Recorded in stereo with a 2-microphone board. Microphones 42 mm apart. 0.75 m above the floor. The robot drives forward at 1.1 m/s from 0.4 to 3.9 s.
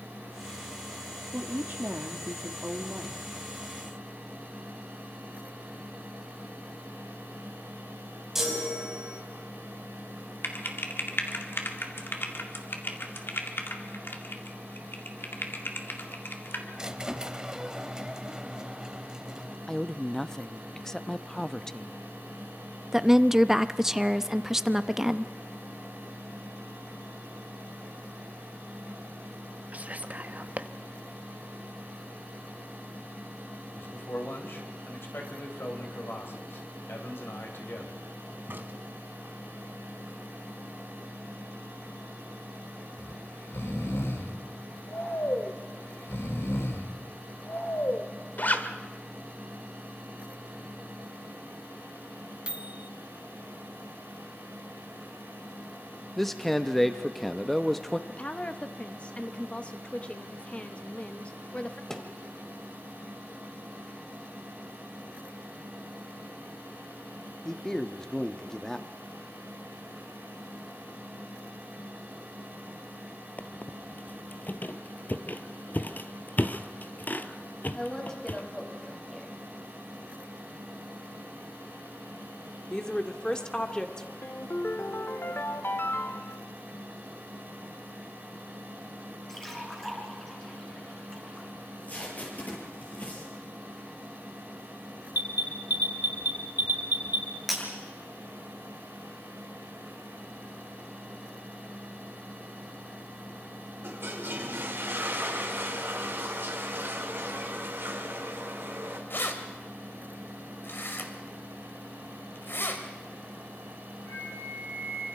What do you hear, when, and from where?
1.3 s a woman speaking: 45° right (ahead or behind), 1.4 m; by 3.3 s 35° right (ahead or behind), 1.9 m
8.3 s a chime: 10° right (ahead or behind), 4.5 m
10.4 s typing on a keyboard: 60° left (ahead or behind), 2 m
16.8 s a squeak: 15° right (ahead or behind), 0.8 m
19.7 s a woman speaking: 10° left (ahead or behind), 0.5 m
22.9 s a woman speaking: 10° right (ahead or behind), 0.7 m
29.7 s whispering: 40° right (ahead or behind), 0.7 m
33.8 s a man speaking: 65° left (ahead or behind), 4 m
38.5 s a crack: 55° right (ahead or behind), 1.6 m
43.0 s snoring: 80° left, 1.8 m
48.4 s a zipper: 45° left (ahead or behind), 1.2 m
52.5 s a microwave: 25° right (ahead or behind), 0.5 m
56.2 s a man speaking: 5° left (ahead or behind), 0.7 m
58.1 s a woman speaking: 30° left (ahead or behind), 0.8 m
61.9 s a thud: 10° left (ahead or behind), 1.6 m
67.5 s a man speaking: 15° left (ahead or behind), 1.1 m
73.4 s a squeak: 45° left (ahead or behind), 1.0 m
77.8 s a woman speaking: 15° left (ahead or behind), 5 m
82.7 s a woman speaking: 20° left (ahead or behind), 1.7 m
84.2 s a ringtone: 70° left (ahead or behind), 1.2 m
89.3 s a splash: 10° left (ahead or behind), 5 m
91.6 s tape being pulled: 40° left (ahead or behind), 6.5 m
95.1 s an alarm: 50° right (ahead or behind), 4.5 m
97.5 s breaking glass: 5° right (ahead or behind), 6 m
103.8 s a toilet flushing: 65° right (ahead or behind), 3 m
109.1 s keys jangling: 60° left (ahead or behind), 2.5 m
114.0 s a flute: 80° left, 8 m